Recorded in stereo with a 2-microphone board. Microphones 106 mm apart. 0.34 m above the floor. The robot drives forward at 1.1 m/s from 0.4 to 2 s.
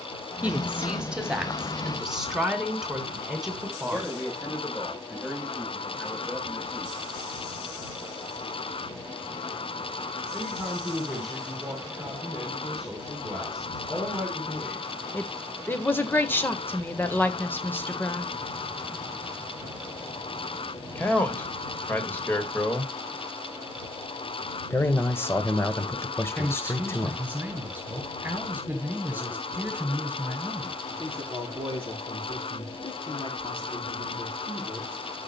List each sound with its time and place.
0.4 s a woman speaking: 15° right (ahead or behind), 1.0 m; by 4.1 s 5° right (ahead or behind), 2.5 m
3.8 s a man speaking: 15° left (ahead or behind), 9.5 m
10.3 s a man speaking: 5° right (ahead or behind), 2.5 m
15.1 s a woman speaking: 20° left (ahead or behind), 0.9 m
20.9 s a man speaking: 20° left (ahead or behind), 1.5 m
24.7 s a man speaking: 20° left (ahead or behind), 1.1 m
26.3 s a man speaking: 20° right (ahead or behind), 3 m
30.9 s a man speaking: 55° left (ahead or behind), 4.5 m